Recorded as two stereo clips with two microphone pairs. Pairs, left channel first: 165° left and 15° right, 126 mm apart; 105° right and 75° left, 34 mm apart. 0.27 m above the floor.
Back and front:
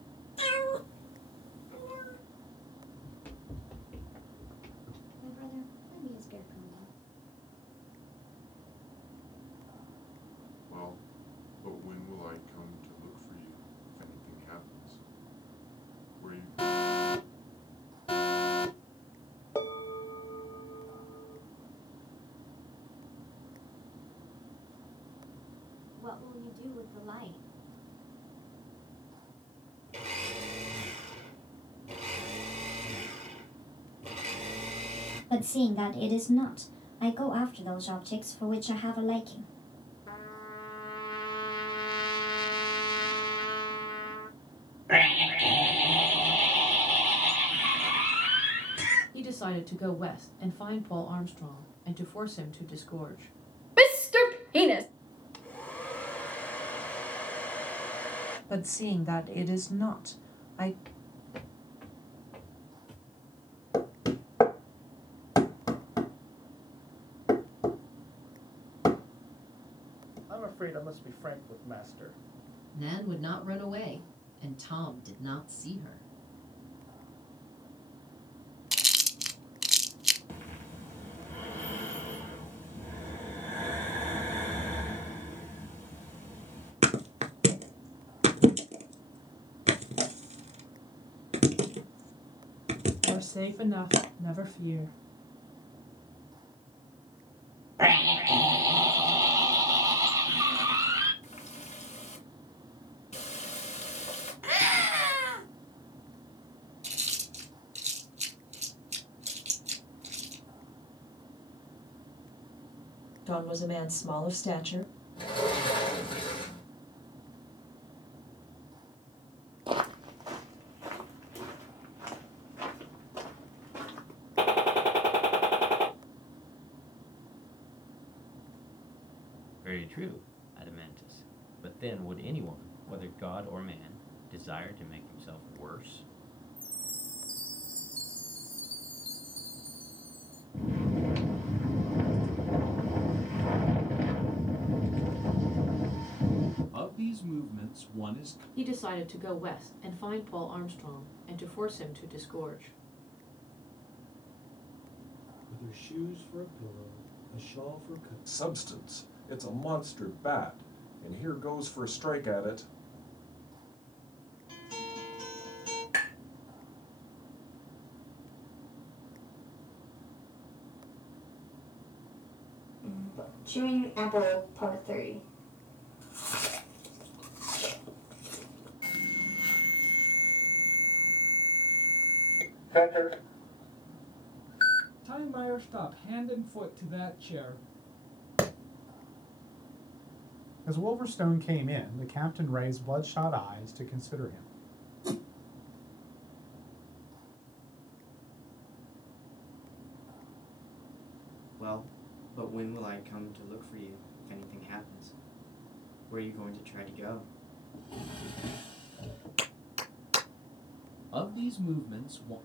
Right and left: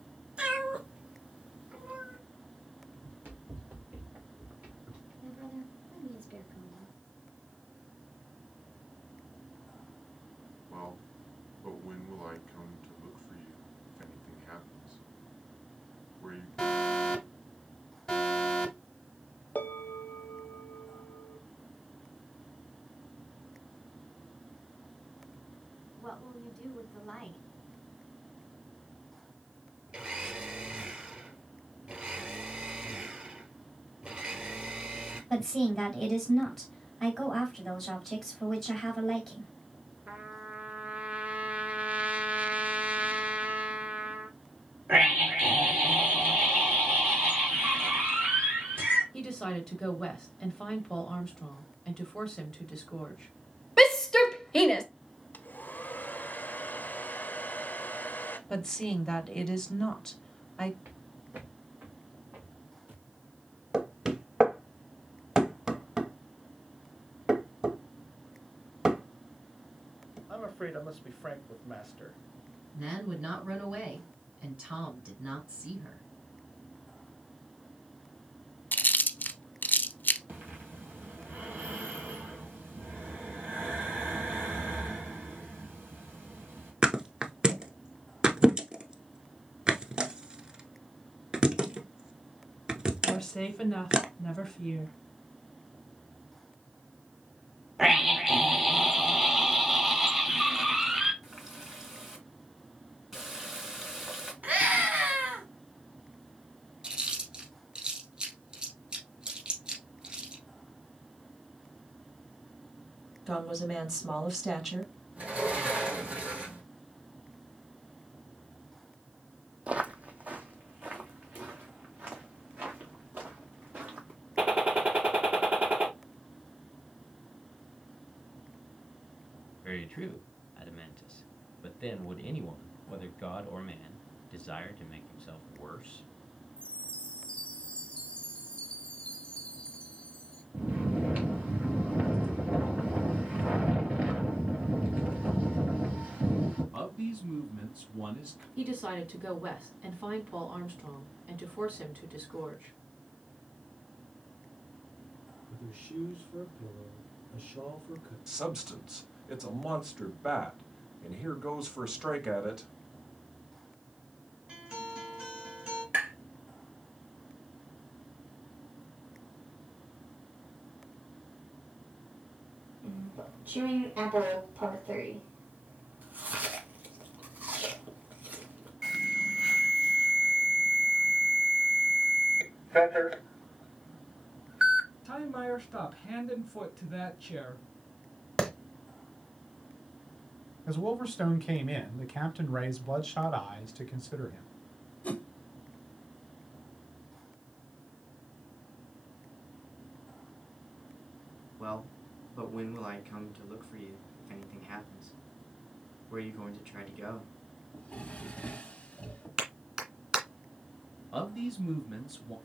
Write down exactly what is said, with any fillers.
Well, but when will I come to look for you if anything happens? Where you... What will you do with the light? But seeing that it is not, I go after those objects for which I have a liking. He decided to go west and find Paul Armstrong and to force him to disgorge. Mister Penis! But seeing that it is not, I... I'm afraid I must be frank with Master. Nan would not run away, and Tom did not see her. You're safe enough, never fear. Don was a man small of stature, very true, Adamantus. But then would anyone, whether god or man, desire to make himself worse? Of these movements, one is... He decided to go west and find Paul Armstrong and to force him to disgorge. With her shoes for a pillow, a shawl for cook. Substance. It's a monster bat, and here goes for a strike at it. Chewing Apple Part thirty. Center. Steinmeier, stop hand and foot to that chair. As Wolverstone came in, the captain raised bloodshot eyes to consider him. Well, but when will I come to look for you if anything happens? Where are you going to try to go? Of these movements, one...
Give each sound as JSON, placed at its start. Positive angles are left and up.
{"t": 0.4, "sound": "a cat meowing", "azimuth_deg": 130, "distance_m": 1.1}
{"t": 3.0, "sound": "running footsteps", "azimuth_deg": 100, "distance_m": 1.4}
{"t": 5.2, "sound": "a woman speaking", "azimuth_deg": 55, "distance_m": 3.5}
{"t": 10.7, "sound": "a man speaking", "azimuth_deg": 145, "distance_m": 2.0}
{"t": 16.6, "sound": "an alarm", "azimuth_deg": 180, "distance_m": 1.6}
{"t": 19.6, "sound": "a bell", "azimuth_deg": -120, "distance_m": 0.9}
{"t": 26.0, "sound": "a woman speaking", "azimuth_deg": -20, "distance_m": 1.3}
{"t": 29.9, "sound": "a blender", "azimuth_deg": 15, "distance_m": 3.0}
{"t": 35.3, "sound": "a woman speaking", "azimuth_deg": 175, "distance_m": 1.8}
{"t": 40.1, "sound": "a trumpet", "azimuth_deg": 110, "distance_m": 0.8}
{"t": 44.9, "sound": "a scream", "azimuth_deg": 60, "distance_m": 3.5}
{"t": 49.1, "sound": "a woman speaking", "azimuth_deg": -170, "distance_m": 1.1}
{"t": 53.8, "sound": "a shout", "azimuth_deg": -65, "distance_m": 0.9}
{"t": 55.3, "sound": "a hair dryer", "azimuth_deg": -115, "distance_m": 0.7}
{"t": 58.5, "sound": "a woman speaking", "azimuth_deg": -160, "distance_m": 0.9}
{"t": 60.9, "sound": "footsteps", "azimuth_deg": 75, "distance_m": 1.2}
{"t": 63.7, "sound": "knocking", "azimuth_deg": 125, "distance_m": 0.7}
{"t": 70.3, "sound": "a man speaking", "azimuth_deg": -10, "distance_m": 1.0}
{"t": 72.7, "sound": "a woman speaking", "azimuth_deg": 35, "distance_m": 3.5}
{"t": 78.7, "sound": "chewing", "azimuth_deg": -100, "distance_m": 0.5}
{"t": 80.3, "sound": "breathing", "azimuth_deg": 90, "distance_m": 2.5}
{"t": 86.8, "sound": "a thud", "azimuth_deg": 15, "distance_m": 0.7}
{"t": 93.0, "sound": "a woman speaking", "azimuth_deg": -35, "distance_m": 1.2}
{"t": 97.8, "sound": "a scream", "azimuth_deg": 10, "distance_m": 1.0}
{"t": 101.2, "sound": "a running tap", "azimuth_deg": 150, "distance_m": 2.0}
{"t": 104.4, "sound": "a scream", "azimuth_deg": 55, "distance_m": 2.0}
{"t": 106.8, "sound": "chewing", "azimuth_deg": 15, "distance_m": 2.5}
{"t": 113.3, "sound": "a woman speaking", "azimuth_deg": 150, "distance_m": 2.5}
{"t": 115.2, "sound": "a sliding door", "azimuth_deg": 120, "distance_m": 2.0}
{"t": 119.7, "sound": "footsteps", "azimuth_deg": 30, "distance_m": 0.6}
{"t": 124.4, "sound": "a gunshot", "azimuth_deg": 55, "distance_m": 3.5}
{"t": 129.6, "sound": "a man speaking", "azimuth_deg": -75, "distance_m": 1.0}
{"t": 136.6, "sound": "a chime", "azimuth_deg": -120, "distance_m": 0.9}
{"t": 140.5, "sound": "snoring", "azimuth_deg": 55, "distance_m": 3.5}
{"t": 146.7, "sound": "a man speaking", "azimuth_deg": 40, "distance_m": 3.5}
{"t": 148.6, "sound": "a woman speaking", "azimuth_deg": 90, "distance_m": 2.5}
{"t": 155.5, "sound": "a man speaking", "azimuth_deg": 65, "distance_m": 3.0}
{"t": 158.3, "sound": "a man speaking", "azimuth_deg": 135, "distance_m": 1.4}
{"t": 164.5, "sound": "a guitar", "azimuth_deg": 30, "distance_m": 3.0}
{"t": 165.9, "sound": "tapping", "azimuth_deg": 55, "distance_m": 3.0}
{"t": 172.8, "sound": "chewing", "azimuth_deg": 95, "distance_m": 1.0}
{"t": 178.8, "sound": "an alarm", "azimuth_deg": 140, "distance_m": 0.9}
{"t": 185.1, "sound": "a man speaking", "azimuth_deg": -15, "distance_m": 1.4}
{"t": 188.4, "sound": "a clap", "azimuth_deg": -50, "distance_m": 0.9}
{"t": 190.7, "sound": "a man speaking", "azimuth_deg": -30, "distance_m": 1.2}
{"t": 195.0, "sound": "a whoosh", "azimuth_deg": -70, "distance_m": 0.5}
{"t": 201.6, "sound": "a man speaking", "azimuth_deg": 145, "distance_m": 2.5}
{"t": 207.7, "sound": "a drawer", "azimuth_deg": -150, "distance_m": 1.2}
{"t": 209.4, "sound": "a clap", "azimuth_deg": 10, "distance_m": 2.0}
{"t": 211.1, "sound": "a man speaking", "azimuth_deg": -5, "distance_m": 1.8}